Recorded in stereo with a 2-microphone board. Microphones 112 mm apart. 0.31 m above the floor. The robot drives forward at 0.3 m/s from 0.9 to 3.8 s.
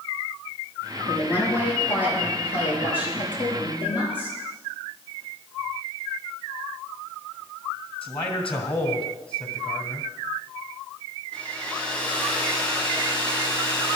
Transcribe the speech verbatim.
When they went away quietly to play what she had told them they must. It's lighter to hold, said the gardener.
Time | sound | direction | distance
1.1 | a woman speaking | 70° left (ahead or behind) | 5.5 m
8.0 | a man speaking | 50° left (ahead or behind) | 1.9 m
11.3 | a hair dryer | 10° left (ahead or behind) | 4 m